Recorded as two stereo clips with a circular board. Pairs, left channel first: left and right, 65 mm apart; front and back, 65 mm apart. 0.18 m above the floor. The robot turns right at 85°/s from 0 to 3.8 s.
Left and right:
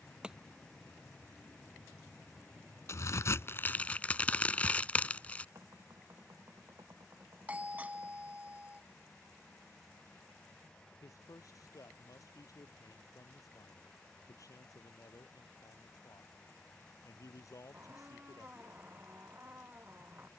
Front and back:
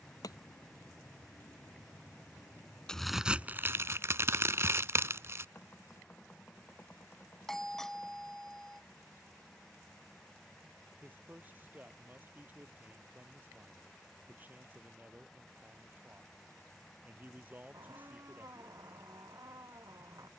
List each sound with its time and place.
0.2 s chopping: 15° right; by 0.4 s 5° right
2.9 s a crack: 75° left; by 5.5 s 150° left
5.5 s knocking: 60° right
7.5 s a doorbell: 75° right
11.0 s a man speaking: 120° left
17.7 s a squeak: 150° right